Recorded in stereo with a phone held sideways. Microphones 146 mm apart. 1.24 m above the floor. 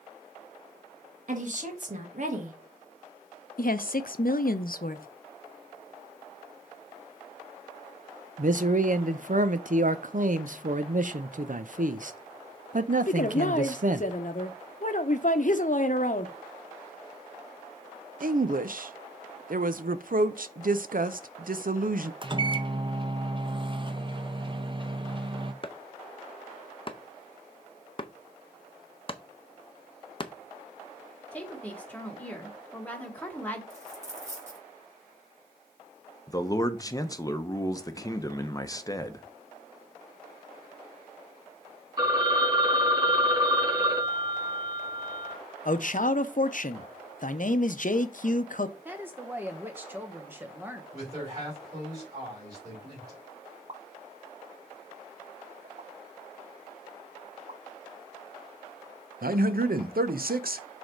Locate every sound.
1.3 s a woman speaking: 55° right (ahead or behind), 1.6 m
3.6 s a woman speaking: 75° left (ahead or behind), 0.6 m
8.4 s a man speaking: 60° right (ahead or behind), 0.6 m
13.1 s a woman speaking: 60° left (ahead or behind), 0.8 m
18.2 s a woman speaking: 70° right (ahead or behind), 0.5 m
22.2 s a microwave: 35° right (ahead or behind), 0.5 m
25.6 s chopping: 35° left (ahead or behind), 0.6 m
31.3 s a woman speaking: 10° left (ahead or behind), 1.6 m
33.7 s a dropped coin: 20° right (ahead or behind), 3.5 m
36.3 s a man speaking: 25° left (ahead or behind), 0.8 m
42.0 s a phone ringing: 25° right (ahead or behind), 1.1 m
45.6 s a man speaking: 65° left (ahead or behind), 0.6 m
48.9 s a woman speaking: 15° right (ahead or behind), 1.2 m
50.9 s a man speaking: 25° right (ahead or behind), 4 m
53.7 s a pop: 50° right (ahead or behind), 1.0 m
59.2 s a man speaking: 85° right, 0.7 m